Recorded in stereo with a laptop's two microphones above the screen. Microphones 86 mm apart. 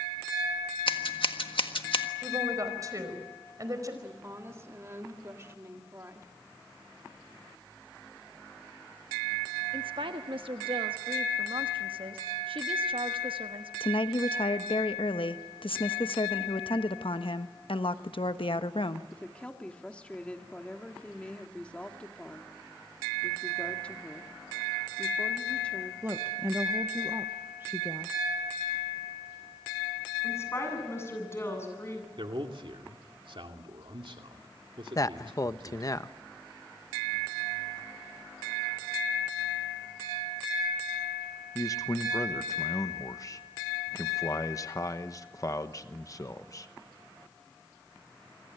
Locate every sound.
0.9 s scissors: 70° left (ahead or behind), 1.5 m
2.2 s a woman speaking: 40° right (ahead or behind), 5 m
4.0 s a woman speaking: 30° right (ahead or behind), 2 m
9.7 s a woman speaking: 70° right (ahead or behind), 1.2 m
13.8 s a woman speaking: 70° left (ahead or behind), 1.1 m
19.1 s a woman speaking: 10° left (ahead or behind), 2.5 m
26.0 s a woman speaking: 25° right (ahead or behind), 0.8 m
30.2 s a woman speaking: 30° left (ahead or behind), 8.5 m
32.2 s a man speaking: 70° right (ahead or behind), 2.5 m
35.0 s a man speaking: 40° left (ahead or behind), 0.8 m
41.5 s a man speaking: 40° left (ahead or behind), 1.0 m